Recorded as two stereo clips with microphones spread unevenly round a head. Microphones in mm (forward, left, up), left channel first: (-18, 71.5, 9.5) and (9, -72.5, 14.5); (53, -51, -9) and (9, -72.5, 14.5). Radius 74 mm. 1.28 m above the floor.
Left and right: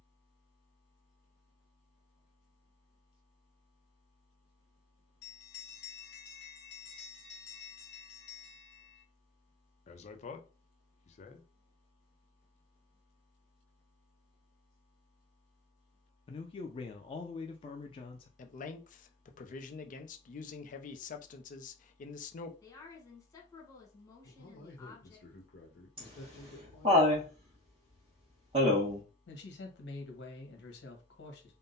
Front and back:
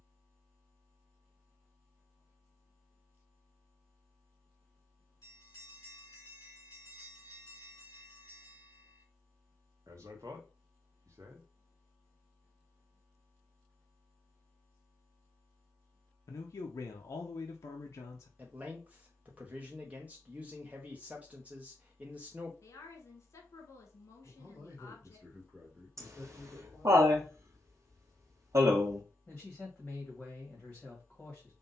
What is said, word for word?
As I thought, he said. Pinocchio ran all the way to Farmer John's. At length, the provision against using heavy substances in the snow. They are as inseparable as motion and the object. Mister Hoopdriver. Hi. Hello. Then she sent the maid away and herself cautiously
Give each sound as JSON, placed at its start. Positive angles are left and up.
{"t": 5.2, "sound": "a bell", "azimuth_deg": 85, "distance_m": 2.0}
{"t": 9.9, "sound": "a man speaking", "azimuth_deg": 145, "distance_m": 0.8}
{"t": 16.3, "sound": "a man speaking", "azimuth_deg": 45, "distance_m": 0.5}
{"t": 18.4, "sound": "a man speaking", "azimuth_deg": 115, "distance_m": 0.8}
{"t": 22.6, "sound": "a woman speaking", "azimuth_deg": 30, "distance_m": 1.3}
{"t": 24.2, "sound": "a man speaking", "azimuth_deg": 110, "distance_m": 1.3}
{"t": 26.0, "sound": "laughter", "azimuth_deg": -135, "distance_m": 1.1}
{"t": 29.3, "sound": "a man speaking", "azimuth_deg": 100, "distance_m": 1.6}